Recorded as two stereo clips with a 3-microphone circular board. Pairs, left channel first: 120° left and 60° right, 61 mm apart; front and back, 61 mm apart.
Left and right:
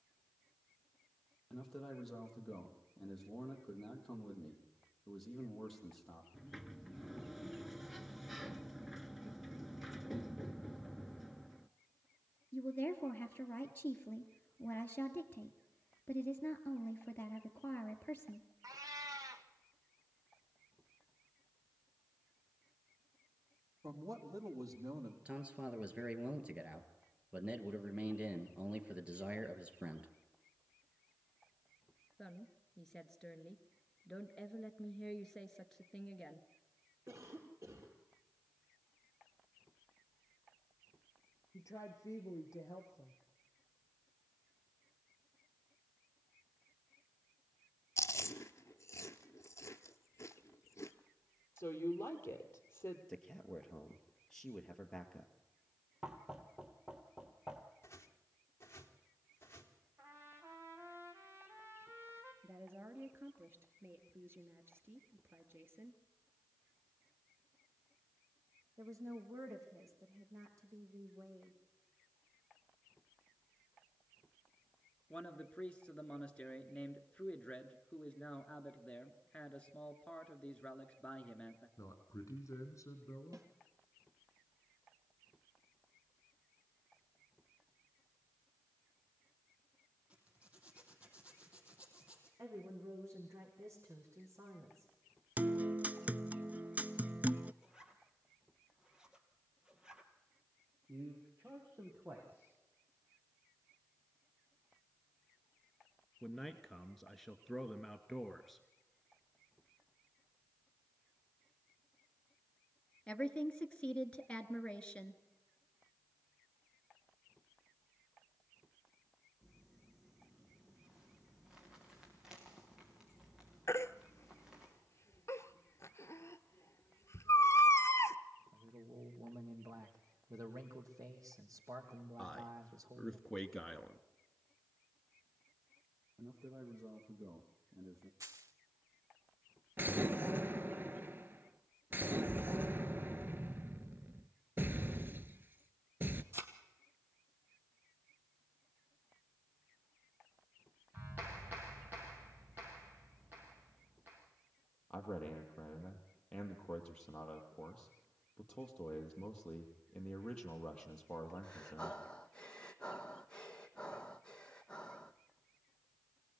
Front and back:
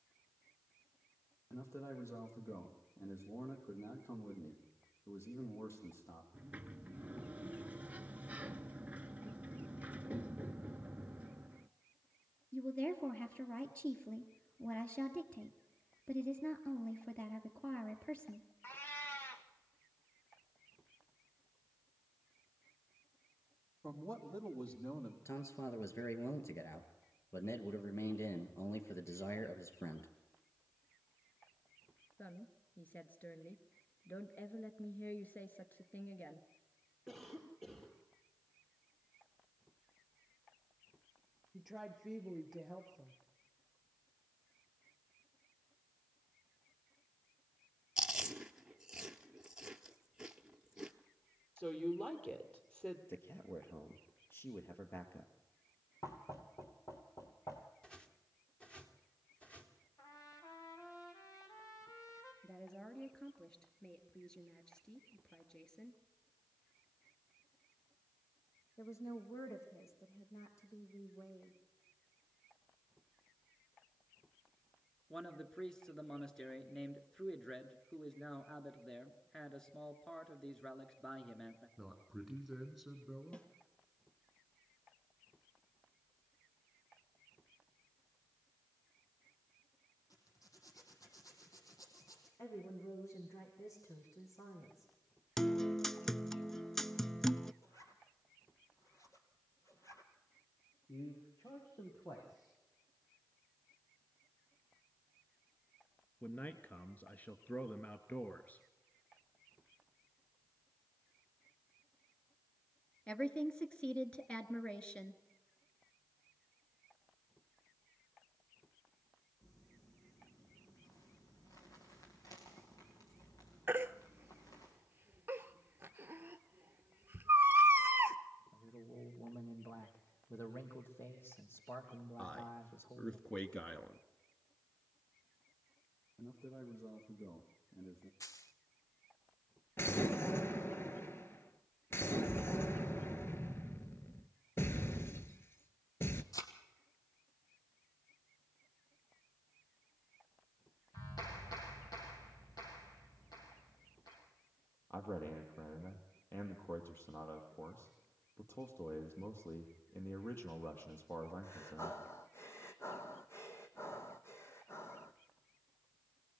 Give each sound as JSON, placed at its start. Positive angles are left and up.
{"t": 1.5, "sound": "a man speaking", "azimuth_deg": 40, "distance_m": 4.5}
{"t": 6.3, "sound": "a sliding door", "azimuth_deg": -145, "distance_m": 0.6}
{"t": 12.5, "sound": "a woman speaking", "azimuth_deg": 65, "distance_m": 2.0}
{"t": 18.6, "sound": "a cat meowing", "azimuth_deg": -55, "distance_m": 2.0}
{"t": 23.8, "sound": "a man speaking", "azimuth_deg": -65, "distance_m": 4.0}
{"t": 25.2, "sound": "a man speaking", "azimuth_deg": 5, "distance_m": 2.5}
{"t": 32.2, "sound": "a woman speaking", "azimuth_deg": 40, "distance_m": 1.5}
{"t": 37.1, "sound": "a cough", "azimuth_deg": -85, "distance_m": 3.5}
{"t": 41.5, "sound": "a woman speaking", "azimuth_deg": 90, "distance_m": 4.5}
{"t": 48.0, "sound": "chewing", "azimuth_deg": 105, "distance_m": 1.0}
{"t": 51.6, "sound": "a woman speaking", "azimuth_deg": 75, "distance_m": 3.0}
{"t": 53.1, "sound": "a man speaking", "azimuth_deg": 40, "distance_m": 1.9}
{"t": 56.0, "sound": "knocking", "azimuth_deg": 15, "distance_m": 2.5}
{"t": 57.8, "sound": "footsteps", "azimuth_deg": 75, "distance_m": 2.0}
{"t": 60.0, "sound": "a trumpet", "azimuth_deg": -15, "distance_m": 3.5}
{"t": 62.4, "sound": "a woman speaking", "azimuth_deg": -70, "distance_m": 2.0}
{"t": 68.8, "sound": "a woman speaking", "azimuth_deg": -35, "distance_m": 6.0}
{"t": 75.1, "sound": "a man speaking", "azimuth_deg": 70, "distance_m": 1.7}
{"t": 81.8, "sound": "a man speaking", "azimuth_deg": 85, "distance_m": 4.5}
{"t": 83.3, "sound": "a snare drum", "azimuth_deg": -70, "distance_m": 2.5}
{"t": 90.1, "sound": "a zipper", "azimuth_deg": 5, "distance_m": 4.5}
{"t": 92.4, "sound": "a woman speaking", "azimuth_deg": -25, "distance_m": 6.0}
{"t": 95.4, "sound": "a guitar", "azimuth_deg": -80, "distance_m": 0.6}
{"t": 97.6, "sound": "a zipper", "azimuth_deg": 15, "distance_m": 2.0}
{"t": 100.9, "sound": "a man speaking", "azimuth_deg": -5, "distance_m": 5.0}
{"t": 106.2, "sound": "a man speaking", "azimuth_deg": 35, "distance_m": 1.2}
{"t": 113.1, "sound": "a woman speaking", "azimuth_deg": 60, "distance_m": 1.6}
{"t": 119.4, "sound": "crumpling", "azimuth_deg": 15, "distance_m": 6.5}
{"t": 123.7, "sound": "a baby crying", "azimuth_deg": 135, "distance_m": 0.8}
{"t": 128.5, "sound": "a man speaking", "azimuth_deg": -50, "distance_m": 4.0}
{"t": 132.2, "sound": "a man speaking", "azimuth_deg": 45, "distance_m": 1.3}
{"t": 136.2, "sound": "a man speaking", "azimuth_deg": -50, "distance_m": 2.5}
{"t": 138.2, "sound": "a dropped coin", "azimuth_deg": -35, "distance_m": 0.7}
{"t": 139.8, "sound": "an explosion", "azimuth_deg": -25, "distance_m": 0.8}
{"t": 146.3, "sound": "a thud", "azimuth_deg": -15, "distance_m": 1.5}
{"t": 150.9, "sound": "a clap", "azimuth_deg": -5, "distance_m": 8.5}
{"t": 154.9, "sound": "a man speaking", "azimuth_deg": 50, "distance_m": 2.5}
{"t": 161.4, "sound": "breathing", "azimuth_deg": 45, "distance_m": 1.3}